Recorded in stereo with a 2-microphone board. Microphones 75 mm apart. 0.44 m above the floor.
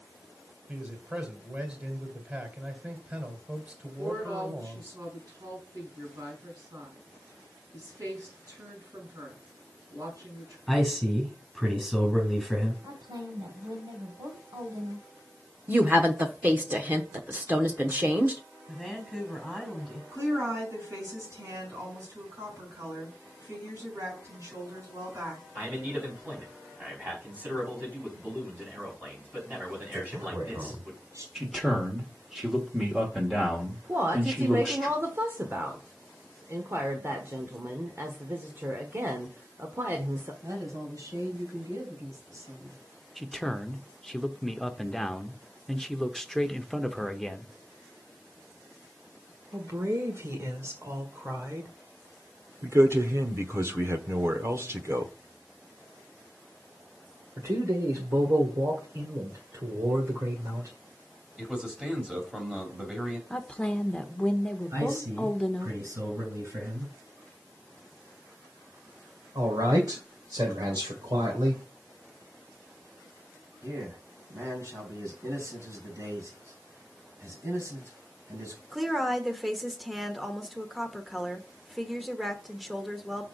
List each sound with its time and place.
0.7 s a man speaking: 20° right (ahead or behind), 1.9 m
3.8 s a woman speaking: 50° right (ahead or behind), 5 m
10.7 s a man speaking: centre (ahead or behind), 3 m
12.8 s a woman speaking: 65° right (ahead or behind), 3 m
15.7 s a woman speaking: 25° right (ahead or behind), 0.9 m
18.7 s a woman speaking: 10° right (ahead or behind), 3.5 m
20.1 s a woman speaking: 45° right (ahead or behind), 5 m
25.6 s a man speaking: 25° right (ahead or behind), 4 m
29.9 s a man speaking: 40° right (ahead or behind), 2.5 m
31.4 s a man speaking: 10° right (ahead or behind), 1.4 m
33.9 s a woman speaking: 30° right (ahead or behind), 1.1 m
40.4 s a woman speaking: 45° right (ahead or behind), 3 m
43.2 s a man speaking: 10° left (ahead or behind), 0.7 m
49.5 s a woman speaking: 35° right (ahead or behind), 1.4 m
52.6 s a man speaking: 35° right (ahead or behind), 0.8 m
57.4 s a man speaking: 40° right (ahead or behind), 1.8 m
61.4 s a man speaking: 10° right (ahead or behind), 2 m
63.3 s a woman speaking: 15° left (ahead or behind), 0.8 m
64.7 s a man speaking: 50° right (ahead or behind), 5 m
69.3 s a man speaking: 55° right (ahead or behind), 1.7 m
73.6 s a man speaking: 40° right (ahead or behind), 3 m
78.7 s a woman speaking: centre (ahead or behind), 1.1 m